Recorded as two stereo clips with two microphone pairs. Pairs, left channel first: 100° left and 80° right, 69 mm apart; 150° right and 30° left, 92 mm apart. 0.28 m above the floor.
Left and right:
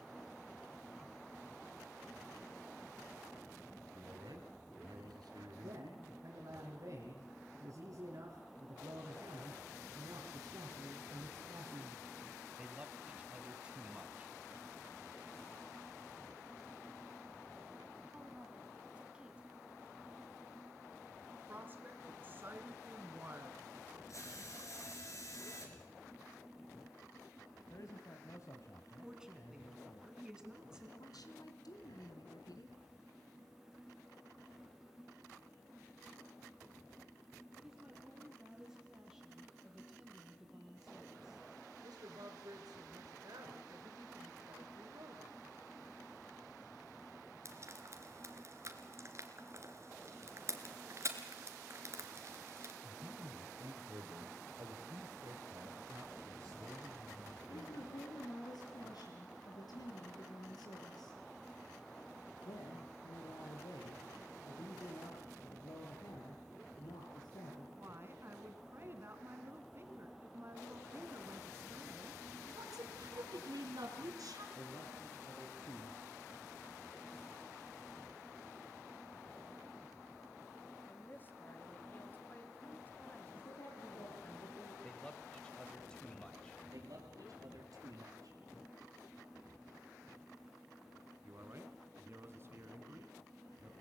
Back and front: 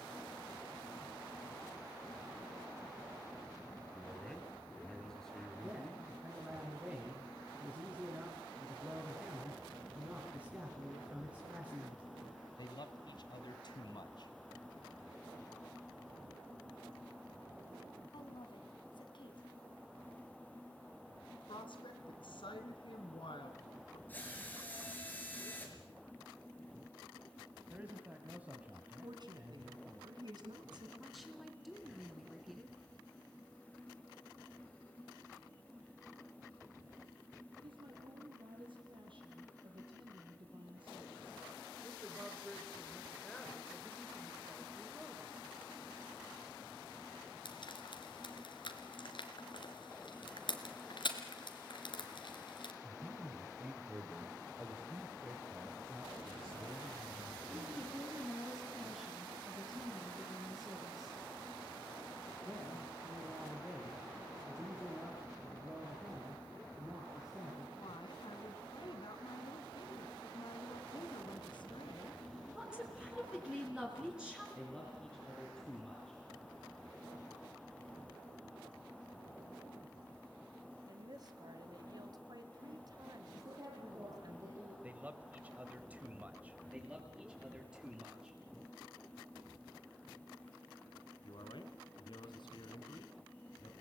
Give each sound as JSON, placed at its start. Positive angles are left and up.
{"t": 3.9, "sound": "a man speaking", "azimuth_deg": -65, "distance_m": 5.5}
{"t": 5.6, "sound": "a man speaking", "azimuth_deg": -45, "distance_m": 4.5}
{"t": 12.6, "sound": "a man speaking", "azimuth_deg": -145, "distance_m": 1.8}
{"t": 18.1, "sound": "a woman speaking", "azimuth_deg": -150, "distance_m": 3.0}
{"t": 21.3, "sound": "a woman speaking", "azimuth_deg": -135, "distance_m": 2.5}
{"t": 24.1, "sound": "a drill", "azimuth_deg": 140, "distance_m": 5.0}
{"t": 27.7, "sound": "a man speaking", "azimuth_deg": 100, "distance_m": 2.5}
{"t": 29.0, "sound": "a woman speaking", "azimuth_deg": 0, "distance_m": 3.5}
{"t": 31.0, "sound": "a woman speaking", "azimuth_deg": 120, "distance_m": 3.0}
{"t": 37.6, "sound": "a woman speaking", "azimuth_deg": 5, "distance_m": 6.5}
{"t": 41.8, "sound": "a woman speaking", "azimuth_deg": -65, "distance_m": 5.0}
{"t": 47.5, "sound": "frying", "azimuth_deg": -125, "distance_m": 2.5}
{"t": 52.8, "sound": "a man speaking", "azimuth_deg": -45, "distance_m": 5.0}
{"t": 57.5, "sound": "a woman speaking", "azimuth_deg": 120, "distance_m": 6.5}
{"t": 62.4, "sound": "a man speaking", "azimuth_deg": 115, "distance_m": 5.5}
{"t": 67.8, "sound": "a woman speaking", "azimuth_deg": -130, "distance_m": 2.5}
{"t": 72.5, "sound": "a woman speaking", "azimuth_deg": -50, "distance_m": 4.0}
{"t": 74.5, "sound": "a man speaking", "azimuth_deg": 130, "distance_m": 4.5}
{"t": 80.9, "sound": "a woman speaking", "azimuth_deg": 50, "distance_m": 2.0}
{"t": 83.3, "sound": "a woman speaking", "azimuth_deg": 85, "distance_m": 7.0}
{"t": 84.8, "sound": "a man speaking", "azimuth_deg": 55, "distance_m": 1.2}
{"t": 86.7, "sound": "a man speaking", "azimuth_deg": -50, "distance_m": 6.0}
{"t": 91.2, "sound": "a man speaking", "azimuth_deg": -125, "distance_m": 2.0}